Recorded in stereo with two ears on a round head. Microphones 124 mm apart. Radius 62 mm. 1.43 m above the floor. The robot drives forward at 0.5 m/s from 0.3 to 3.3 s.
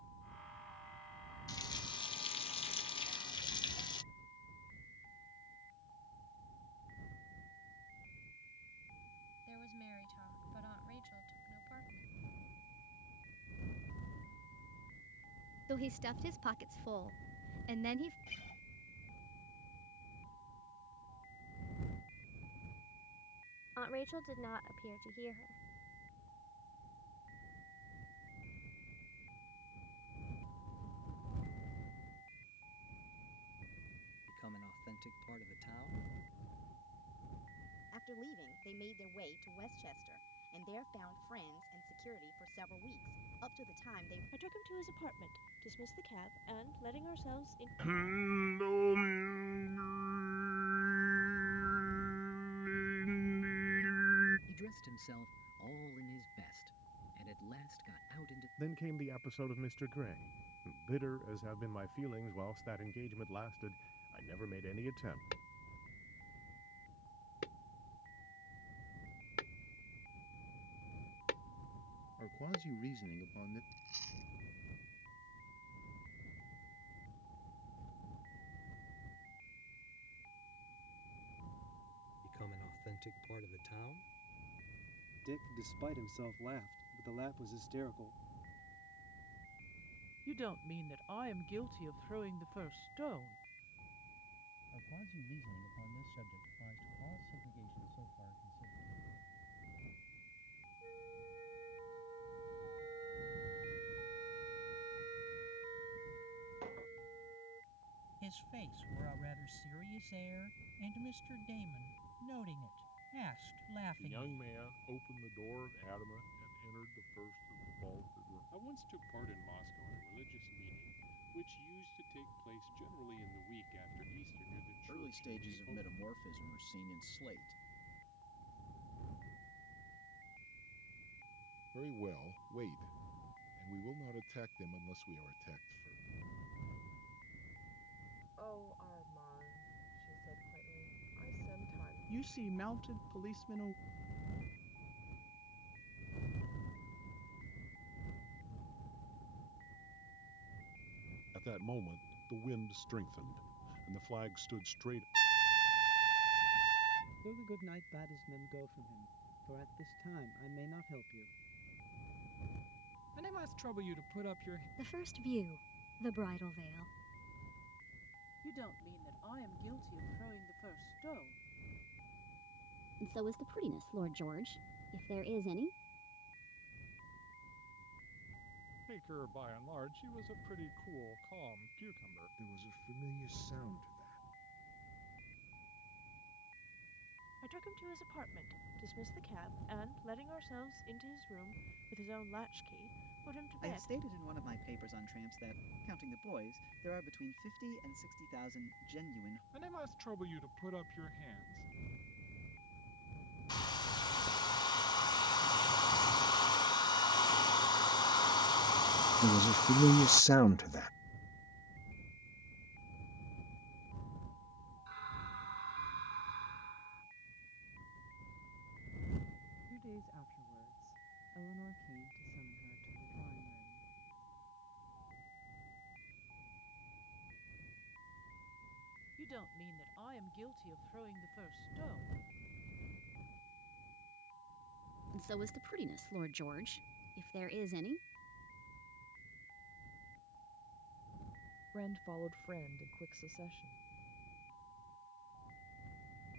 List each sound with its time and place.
1.5 s a running tap: 25° left (ahead or behind); by 4.0 s 30° left (ahead or behind)
9.5 s a woman speaking: 85° right
15.7 s a woman speaking: 65° right (ahead or behind)
18.3 s a guitar: 55° left (ahead or behind)
23.8 s a woman speaking: 15° left (ahead or behind)
34.3 s a man speaking: 70° left (ahead or behind)
37.9 s a woman speaking: 30° left (ahead or behind)
44.3 s a woman speaking: 45° left (ahead or behind)
47.8 s singing: 5° right (ahead or behind)
54.5 s a man speaking: 75° left (ahead or behind)
58.6 s a man speaking: centre (ahead or behind)
65.3 s a clap: 70° left (ahead or behind)
72.2 s a man speaking: 70° left (ahead or behind)
73.7 s chewing: 15° right (ahead or behind)
82.2 s a man speaking: 75° left (ahead or behind)
85.2 s a man speaking: 35° right (ahead or behind)
90.3 s a woman speaking: 15° right (ahead or behind)
94.7 s a man speaking: 60° left (ahead or behind)
100.8 s a flute: 30° right (ahead or behind)
106.6 s a clink: 50° right (ahead or behind)
108.2 s a man speaking: 50° right (ahead or behind)
114.0 s a man speaking: 15° left (ahead or behind)
118.5 s a man speaking: 60° left (ahead or behind)
124.9 s a man speaking: 35° left (ahead or behind)
131.7 s a man speaking: 50° right (ahead or behind)
138.4 s a woman speaking: 5° left (ahead or behind)
142.1 s a woman speaking: 5° left (ahead or behind)
151.3 s a man speaking: 30° right (ahead or behind)
155.1 s a trumpet: 30° right (ahead or behind)
157.2 s a man speaking: 65° right (ahead or behind)
163.2 s a man speaking: 70° right (ahead or behind)
164.8 s a woman speaking: centre (ahead or behind)
168.4 s a woman speaking: 25° left (ahead or behind)
173.0 s a woman speaking: 35° right (ahead or behind)
178.9 s a man speaking: 40° right (ahead or behind)
182.4 s a man speaking: 75° right (ahead or behind)
187.4 s a woman speaking: 10° right (ahead or behind)
193.6 s a man speaking: 65° right (ahead or behind)
199.5 s a man speaking: 5° right (ahead or behind)
203.5 s a hair dryer: 30° left (ahead or behind)
209.2 s a man speaking: 25° left (ahead or behind)
214.9 s a scream: 80° right
219.7 s a woman speaking: 55° right (ahead or behind)
229.2 s a woman speaking: 5° right (ahead or behind)
235.1 s a woman speaking: 65° right (ahead or behind)
241.7 s a woman speaking: 10° right (ahead or behind)